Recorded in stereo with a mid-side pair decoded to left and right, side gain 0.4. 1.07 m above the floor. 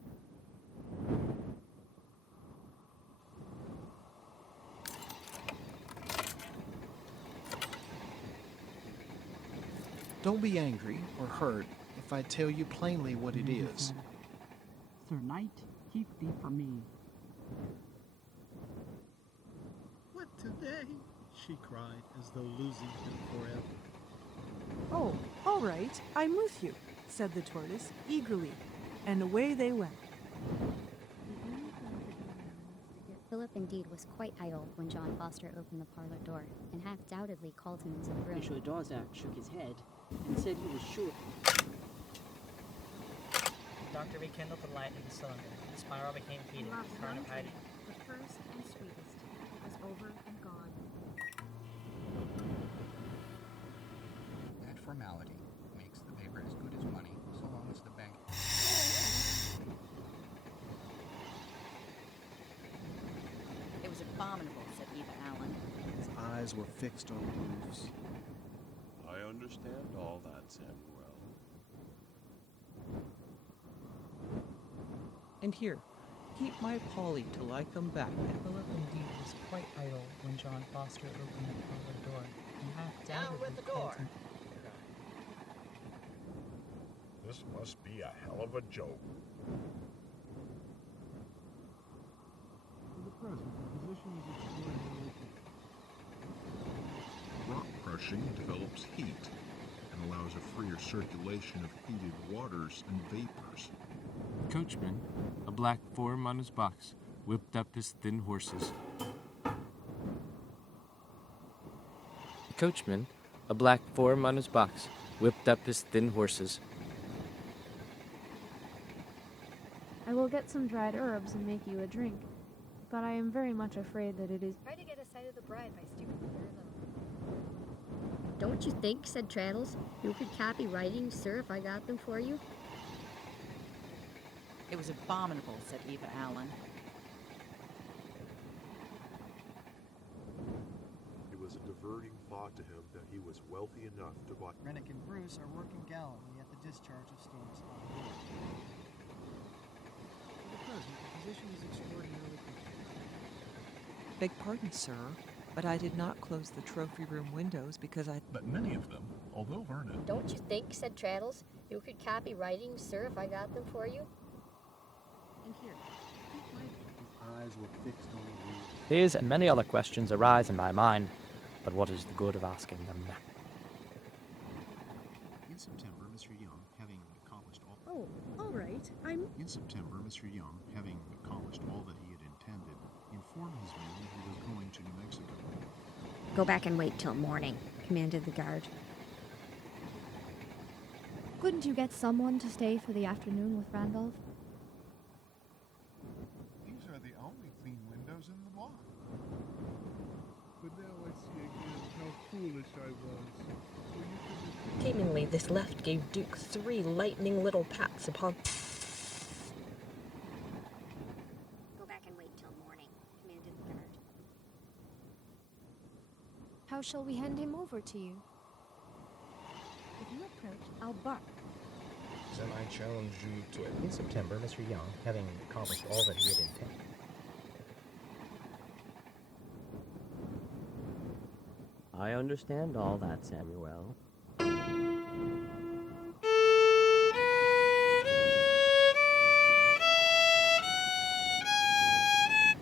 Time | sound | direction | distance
4.8 | keys jangling | 40° left | ?
10.2 | a man speaking | 55° right | ?
13.3 | a woman speaking | 55° right | ?
20.1 | a man speaking | 70° left | ?
24.9 | a woman speaking | 45° right | ?
31.3 | a woman speaking | 20° left | ?
33.3 | a woman speaking | 25° left | ?
38.3 | a woman speaking | 15° right | ?
40.1 | a camera shutter | 65° left | ?
43.9 | a man speaking | 20° left | ?
46.6 | a woman speaking | 25° left | ?
51.2 | a microwave | 65° left | ?
54.6 | a man speaking | 65° left | ?
58.3 | breathing | 25° left | ?
63.8 | a woman speaking | 60° left | ?
66.0 | a man speaking | 45° left | ?
69.0 | a man speaking | 45° right | ?
75.4 | a woman speaking | 60° left | ?
78.4 | a woman speaking | 55° left | ?
83.1 | a man speaking | 15° right | ?
87.2 | a man speaking | 50° left | ?
93.0 | a man speaking | straight ahead | ?
97.5 | a man speaking | 60° left | ?
104.4 | a man speaking | 40° left | ?
108.5 | a drawer | 5° left | ?
112.5 | a man speaking | 20° left | ?
120.1 | a woman speaking | straight ahead | ?
124.7 | a woman speaking | 35° left | ?
128.4 | a woman speaking | 60° left | ?
134.7 | a woman speaking | 60° right | ?
141.3 | a man speaking | 20° left | ?
144.6 | a man speaking | 50° left | ?
150.4 | a man speaking | 55° right | ?
154.2 | a woman speaking | 45° right | ?
158.3 | a man speaking | 20° right | ?
160.1 | a woman speaking | 35° right | ?
165.4 | a woman speaking | 60° left | ?
167.0 | a man speaking | 5° right | ?
168.9 | a man speaking | 20° right | ?
175.5 | a man speaking | 20° right | ?
177.9 | a woman speaking | 55° left | ?
179.4 | a man speaking | 10° right | ?
186.3 | a woman speaking | 60° left | ?
191.4 | a woman speaking | 55° right | ?
196.6 | a man speaking | 60° right | ?
200.6 | a man speaking | 25° left | ?
204.8 | a woman speaking | 20° left | ?
208.4 | frying | 35° left | ?
211.8 | a woman speaking | 60° right | ?
216.7 | a woman speaking | 30° right | ?
220.0 | a woman speaking | 40° left | ?
222.3 | a man speaking | 55° right | ?
223.8 | a man speaking | 50° right | ?
225.7 | a siren | 45° left | ?
231.9 | a man speaking | 5° left | ?
234.4 | a piano | 10° left | ?
236.2 | a violin | 55° left | ?